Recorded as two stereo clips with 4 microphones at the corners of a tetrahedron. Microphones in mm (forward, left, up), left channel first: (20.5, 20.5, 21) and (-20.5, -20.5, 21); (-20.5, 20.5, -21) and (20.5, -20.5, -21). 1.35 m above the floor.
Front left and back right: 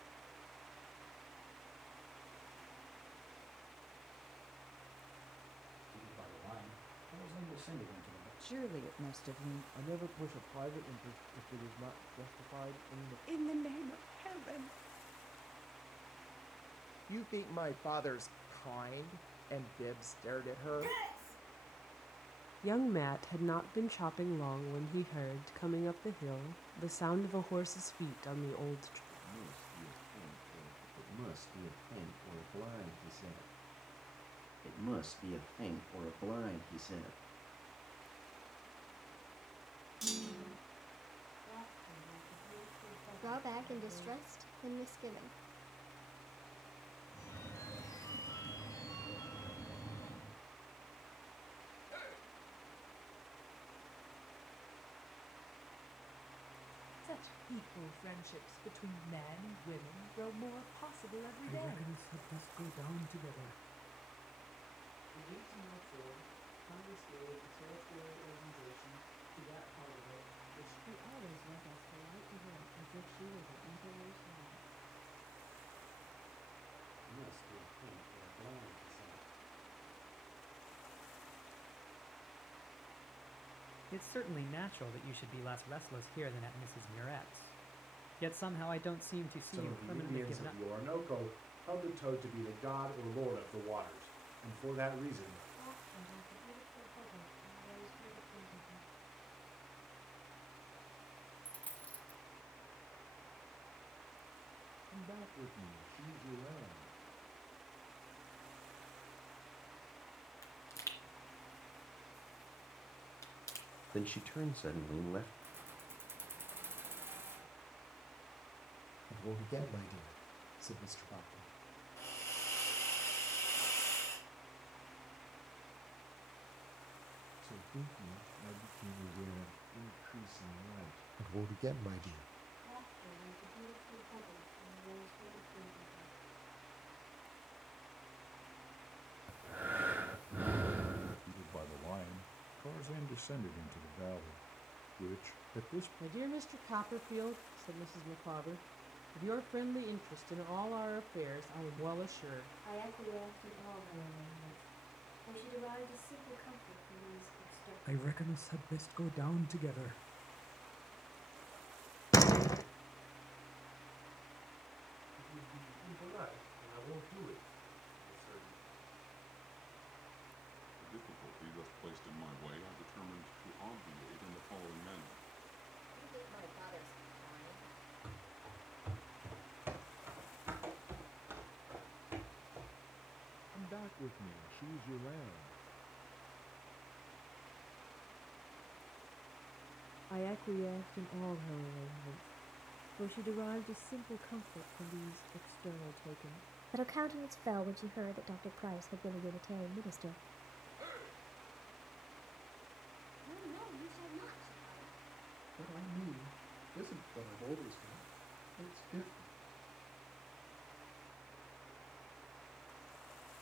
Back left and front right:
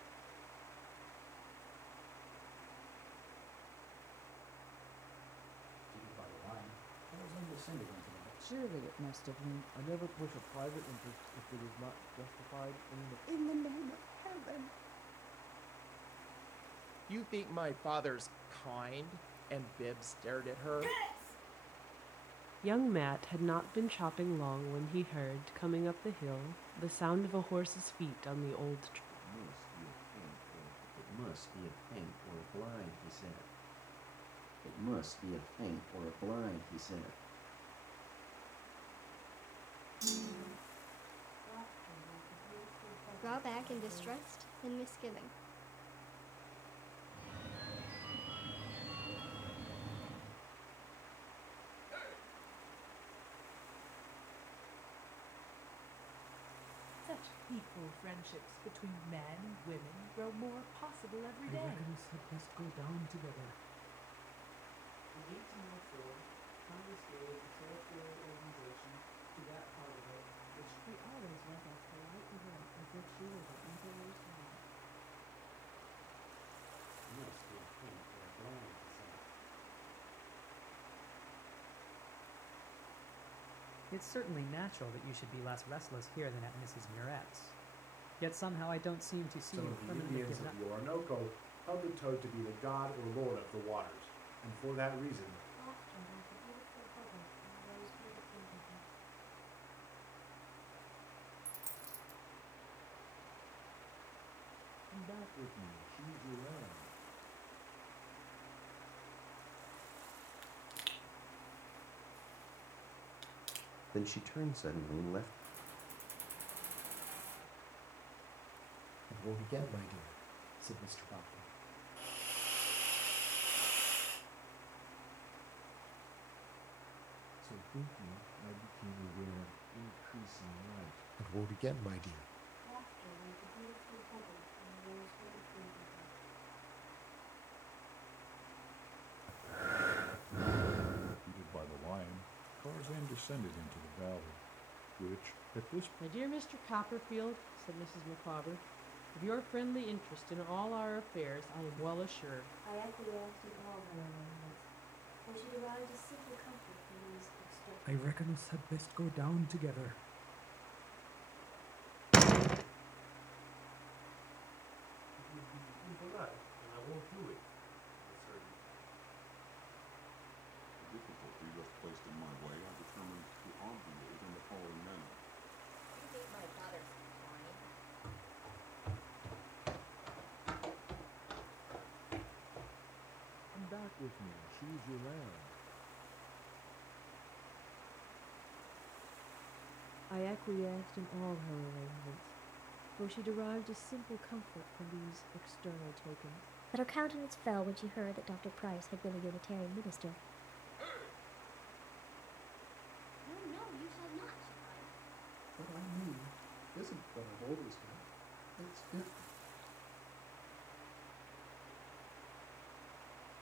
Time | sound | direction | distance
5.9 | a man speaking | 95° right | 4 m
8.4 | a woman speaking | 40° right | 0.7 m
9.8 | a man speaking | 170° right | 0.6 m
13.3 | a woman speaking | 55° right | 0.7 m
17.1 | a woman speaking | 40° left | 0.7 m
20.6 | a shout | 145° right | 3.5 m
22.6 | a woman speaking | 20° left | 0.7 m
29.1 | a man speaking | 25° right | 1.6 m
31.0 | a man speaking | 130° right | 1.8 m
34.6 | a man speaking | 35° right | 2 m
40.0 | a clunk | 55° right | 0.9 m
41.5 | a woman speaking | 75° left | 4 m
43.2 | a woman speaking | 145° right | 1.0 m
47.1 | a phone ringing | 15° left | 1.8 m
51.9 | a man speaking | 75° left | 1.9 m
57.0 | a woman speaking | 10° left | 1.9 m
61.5 | a woman speaking | 5° right | 1.9 m
65.1 | a man speaking | 75° left | 4 m
70.9 | a woman speaking | 100° right | 1.5 m
77.0 | a man speaking | 105° right | 3 m
83.9 | a man speaking | 95° left | 0.8 m
89.5 | a man speaking | 100° right | 3 m
95.6 | a woman speaking | 45° left | 7 m
101.5 | a dropped coin | 20° right | 2.0 m
104.9 | a man speaking | 105° right | 2.0 m
110.4 | a pop | 35° left | 3 m
113.9 | a man speaking | 105° left | 1.2 m
115.4 | keys jangling | 95° right | 1.2 m
119.1 | a man speaking | 15° left | 2 m
122.0 | a hiss | 75° left | 2.5 m
127.4 | a man speaking | 60° right | 1.6 m
131.2 | a man speaking | 135° right | 0.5 m
132.7 | a woman speaking | 100° right | 4 m
139.3 | breathing | 80° right | 1.6 m
141.3 | a man speaking | 80° left | 0.9 m
146.0 | a woman speaking | 155° right | 0.8 m
152.7 | a woman speaking | 95° left | 3.5 m
157.8 | a woman speaking | 5° left | 1.0 m
162.1 | a door slam | 55° left | 0.8 m
165.2 | a man speaking | 95° right | 6 m
170.8 | a man speaking | 45° right | 1.8 m
175.9 | a woman speaking | 115° right | 6 m
178.0 | running footsteps | 80° right | 2 m
183.5 | a man speaking | 105° left | 0.6 m
190.1 | a woman speaking | 50° left | 0.5 m
196.7 | a woman speaking | 145° right | 0.7 m
200.8 | a man speaking | 140° right | 3 m
203.2 | a woman speaking | 120° right | 2.5 m
205.6 | a man speaking | 75° right | 2.5 m